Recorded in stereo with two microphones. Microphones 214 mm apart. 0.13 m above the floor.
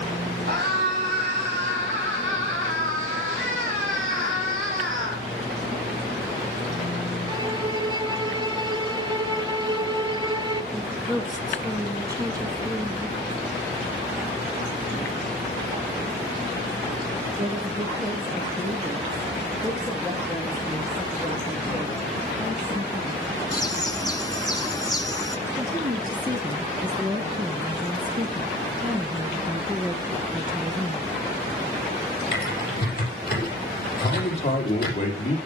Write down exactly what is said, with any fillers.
Groups from change of room. There is a big place of readings, books of reference in subjects and faith, and simple. Continue to see them as the old king and speaker hand him about the work that they told him. I am tired of waiting.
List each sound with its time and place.
0.5 s a scream: 50° right (ahead or behind), 5 m; by 5.2 s 65° right (ahead or behind), 5.5 m
7.3 s a violin: 20° right (ahead or behind), 0.7 m
10.7 s a woman speaking: 20° right (ahead or behind), 1.6 m
17.4 s a woman speaking: 15° right (ahead or behind), 4.5 m
23.5 s a bird: 20° left (ahead or behind), 0.9 m
25.5 s a woman speaking: 20° right (ahead or behind), 1.4 m
32.3 s typing on a keyboard: 50° left (ahead or behind), 5.5 m
34.0 s a man speaking: 35° left (ahead or behind), 5.5 m